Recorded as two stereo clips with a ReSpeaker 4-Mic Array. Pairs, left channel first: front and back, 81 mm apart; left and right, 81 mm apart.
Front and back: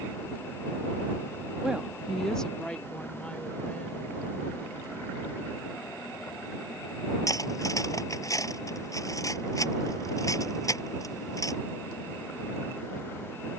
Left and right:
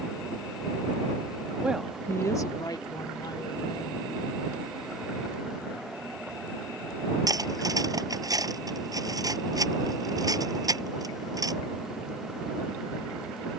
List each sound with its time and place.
1.6 s a woman speaking: 125° right; by 4.1 s 75° left
7.3 s cutlery clinking: 45° right